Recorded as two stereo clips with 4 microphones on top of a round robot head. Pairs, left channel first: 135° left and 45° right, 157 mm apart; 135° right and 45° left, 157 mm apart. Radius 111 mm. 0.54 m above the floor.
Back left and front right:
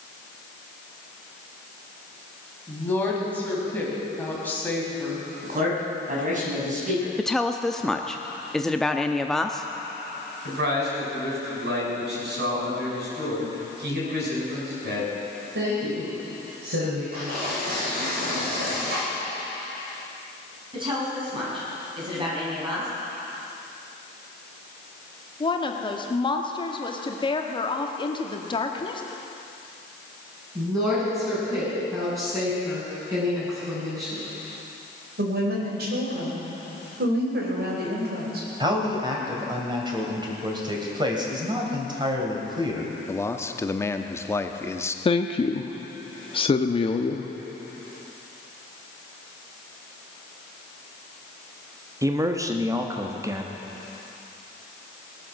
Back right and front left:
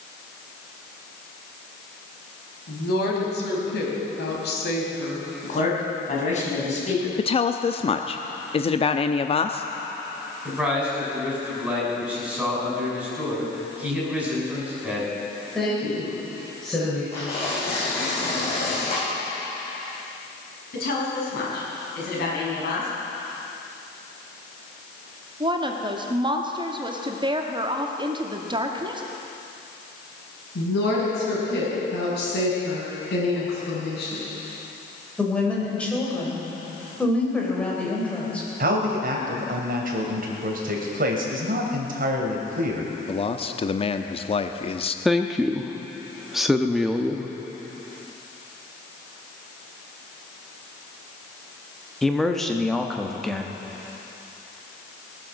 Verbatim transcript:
Nor does her pick vouchsafe her hint. The clerk addressed to the speaker. Tell us this much. Is it about any of us? Surprised at the rift of light which he saw under his door, he had risen from his bed. Thank you, said Amelia. Tell us this much. Is it about any of us? One of those monsters was to bear her off into the darkness? Nor does her pick vouchsafe her any explanation. The women and children who lingered around the entrance. How the act of unnatural intercourse takes place is not entirely clear. The loss to the man whose life is... Thank you, said Amelia. He emerged in the alcove again.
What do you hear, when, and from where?
2.7 s a woman speaking: 145° right, 4 m
5.4 s a man speaking: 85° right, 5.5 m
7.2 s a woman speaking: 140° right, 0.7 m
10.4 s a man speaking: 35° right, 6 m
15.6 s a woman speaking: 50° right, 7 m
17.1 s tearing paper: 80° right, 7.5 m
20.7 s a woman speaking: 110° right, 6 m
25.4 s a woman speaking: 90° left, 1.5 m
30.6 s a woman speaking: 115° right, 5.5 m
35.2 s a woman speaking: 50° right, 3 m
38.6 s a man speaking: 15° left, 2.5 m
43.1 s a man speaking: 160° right, 0.8 m
45.0 s a woman speaking: 135° left, 0.8 m
52.0 s a man speaking: 50° right, 1.2 m